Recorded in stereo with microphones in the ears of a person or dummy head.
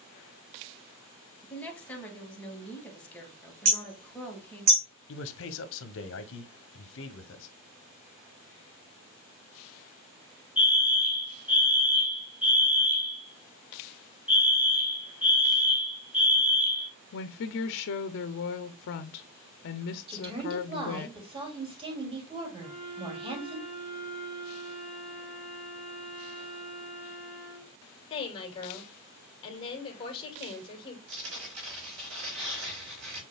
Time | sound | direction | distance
1.4 | a woman speaking | 10° left (ahead or behind) | 1.9 m
3.6 | hammering | 35° right (ahead or behind) | 1.6 m
5.1 | a man speaking | 70° left (ahead or behind) | 1.0 m
10.6 | a fire alarm | 10° right (ahead or behind) | 2.5 m
17.1 | a woman speaking | 60° left (ahead or behind) | 0.5 m
20.1 | a woman speaking | 30° right (ahead or behind) | 2.5 m
22.6 | a flute | 35° right (ahead or behind) | 1.7 m
28.1 | a woman speaking | 30° left (ahead or behind) | 2 m
31.1 | tearing paper | 75° right (ahead or behind) | 4 m